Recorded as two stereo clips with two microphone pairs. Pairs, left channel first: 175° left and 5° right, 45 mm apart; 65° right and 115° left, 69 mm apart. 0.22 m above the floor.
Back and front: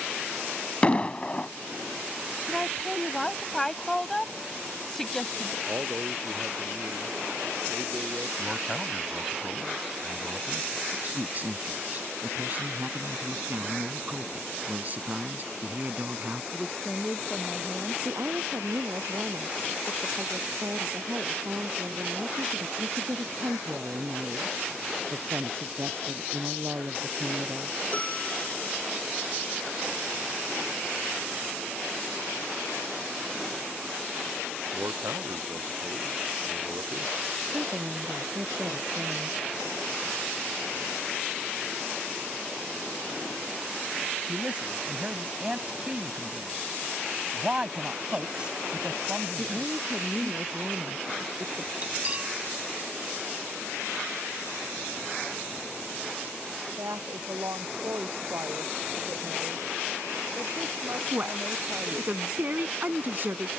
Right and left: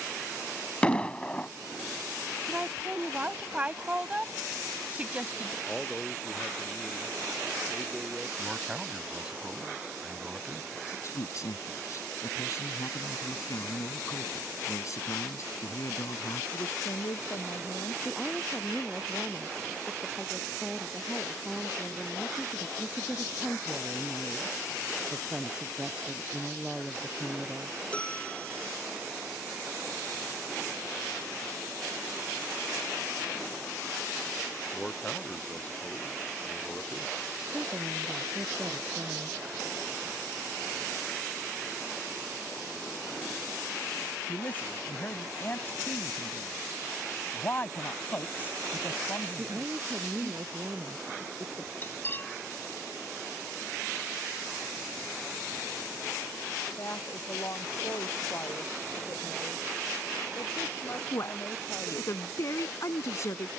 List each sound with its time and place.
0.8 s an explosion: 130° right
2.5 s a woman speaking: 115° left
5.7 s a man speaking: 25° left
8.4 s a man speaking: 65° left
10.9 s a man speaking: 45° right
16.5 s a woman speaking: 105° right
18.1 s a woman speaking: 30° left
22.8 s a woman speaking: 35° left
27.9 s a bell: 135° right
34.7 s a man speaking: 15° left
37.5 s a woman speaking: 50° left
44.3 s a man speaking: 50° right
49.4 s a woman speaking: 75° left
51.8 s cutlery clinking: 35° right
56.8 s a woman speaking: 15° right
61.1 s a woman speaking: 40° right